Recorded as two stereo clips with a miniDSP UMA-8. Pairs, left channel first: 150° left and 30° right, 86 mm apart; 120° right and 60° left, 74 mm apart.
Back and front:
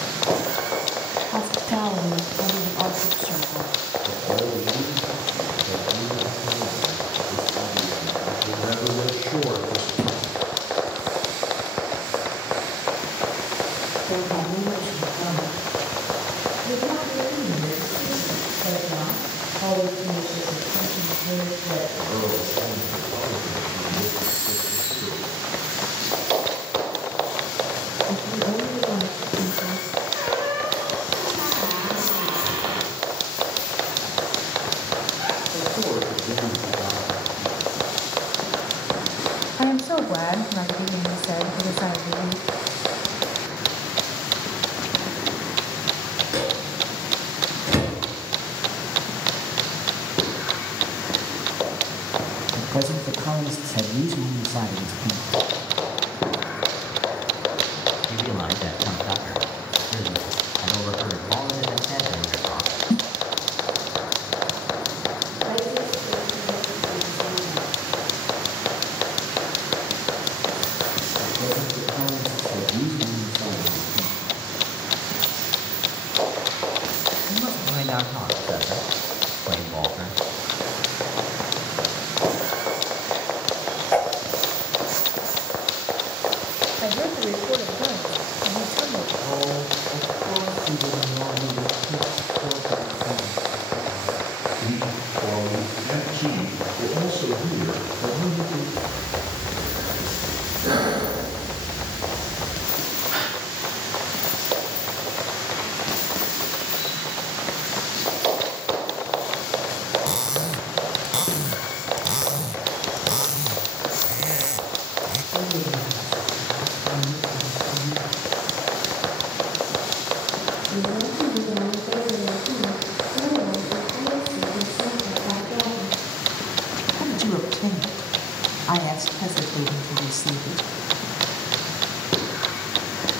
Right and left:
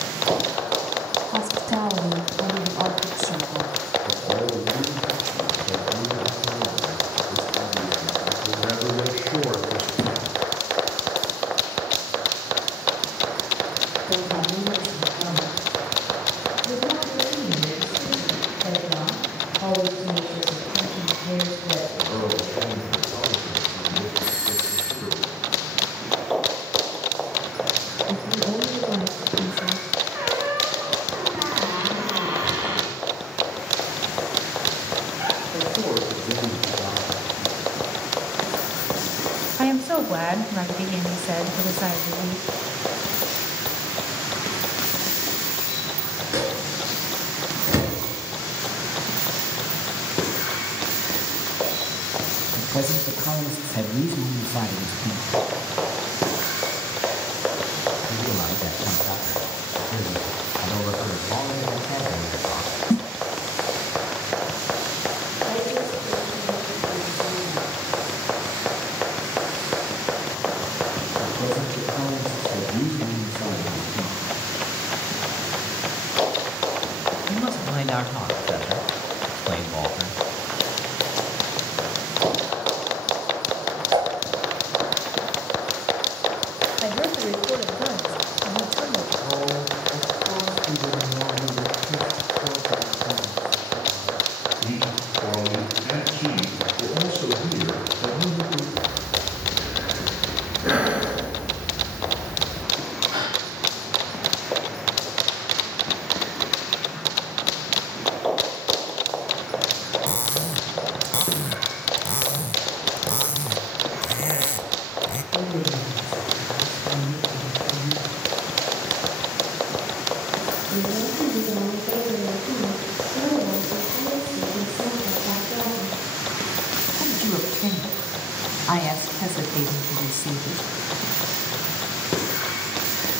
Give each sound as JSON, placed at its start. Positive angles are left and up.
{"t": 1.3, "sound": "a woman speaking", "azimuth_deg": 40, "distance_m": 1.4}
{"t": 4.0, "sound": "a man speaking", "azimuth_deg": -15, "distance_m": 5.5}
{"t": 8.4, "sound": "a man speaking", "azimuth_deg": 125, "distance_m": 3.5}
{"t": 10.0, "sound": "a thud", "azimuth_deg": -105, "distance_m": 3.0}
{"t": 14.1, "sound": "a woman speaking", "azimuth_deg": 120, "distance_m": 7.0}
{"t": 16.6, "sound": "a woman speaking", "azimuth_deg": -15, "distance_m": 8.5}
{"t": 22.0, "sound": "a man speaking", "azimuth_deg": -40, "distance_m": 9.5}
{"t": 24.2, "sound": "a doorbell", "azimuth_deg": 160, "distance_m": 4.5}
{"t": 28.1, "sound": "a woman speaking", "azimuth_deg": 120, "distance_m": 5.5}
{"t": 30.1, "sound": "a squeak", "azimuth_deg": 5, "distance_m": 6.5}
{"t": 35.5, "sound": "a man speaking", "azimuth_deg": 15, "distance_m": 5.0}
{"t": 39.6, "sound": "a woman speaking", "azimuth_deg": 140, "distance_m": 1.3}
{"t": 46.3, "sound": "a microwave", "azimuth_deg": 15, "distance_m": 3.0}
{"t": 52.5, "sound": "a man speaking", "azimuth_deg": -65, "distance_m": 1.6}
{"t": 58.1, "sound": "a man speaking", "azimuth_deg": -135, "distance_m": 2.5}
{"t": 62.9, "sound": "a snare drum", "azimuth_deg": -175, "distance_m": 0.6}
{"t": 65.5, "sound": "a woman speaking", "azimuth_deg": -30, "distance_m": 8.5}
{"t": 71.2, "sound": "a man speaking", "azimuth_deg": -55, "distance_m": 8.0}
{"t": 77.3, "sound": "a man speaking", "azimuth_deg": -50, "distance_m": 1.2}
{"t": 83.9, "sound": "a whoosh", "azimuth_deg": 75, "distance_m": 1.9}
{"t": 86.8, "sound": "a woman speaking", "azimuth_deg": -20, "distance_m": 1.2}
{"t": 89.2, "sound": "a man speaking", "azimuth_deg": 0, "distance_m": 5.0}
{"t": 94.6, "sound": "a man speaking", "azimuth_deg": -55, "distance_m": 9.0}
{"t": 98.8, "sound": "breathing", "azimuth_deg": -10, "distance_m": 1.3}
{"t": 103.1, "sound": "a gasp", "azimuth_deg": 60, "distance_m": 3.0}
{"t": 110.1, "sound": "cutlery clinking", "azimuth_deg": -110, "distance_m": 0.7}
{"t": 115.3, "sound": "a man speaking", "azimuth_deg": -140, "distance_m": 4.0}
{"t": 120.7, "sound": "a woman speaking", "azimuth_deg": -30, "distance_m": 7.5}
{"t": 127.0, "sound": "a woman speaking", "azimuth_deg": -175, "distance_m": 2.0}